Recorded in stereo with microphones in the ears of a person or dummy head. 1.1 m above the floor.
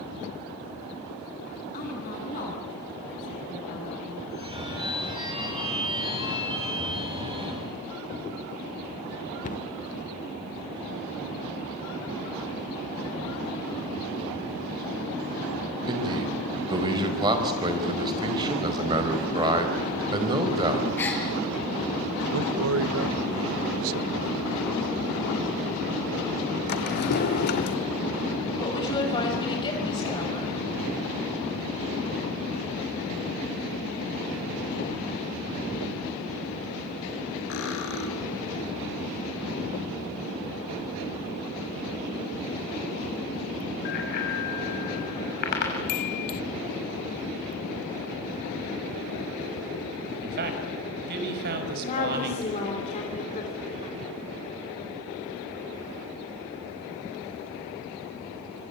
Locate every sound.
1.7 s a woman speaking: 45° left (ahead or behind), 10 m
4.3 s a phone ringing: 25° right (ahead or behind), 4.5 m
9.4 s a cupboard door: 35° left (ahead or behind), 0.8 m
15.9 s a man speaking: 25° right (ahead or behind), 5 m
21.0 s a gasp: 10° left (ahead or behind), 6.5 m
22.3 s a man speaking: 75° right (ahead or behind), 0.9 m
26.7 s a drawer: 55° left (ahead or behind), 1.8 m
28.6 s a woman speaking: 25° left (ahead or behind), 7.5 m
37.5 s cutlery clinking: 70° left (ahead or behind), 4 m
43.9 s a bicycle bell: 60° left (ahead or behind), 5.5 m
45.9 s a chime: 50° left (ahead or behind), 0.5 m
50.2 s a man speaking: 55° right (ahead or behind), 5.5 m
51.8 s a woman speaking: 35° left (ahead or behind), 4 m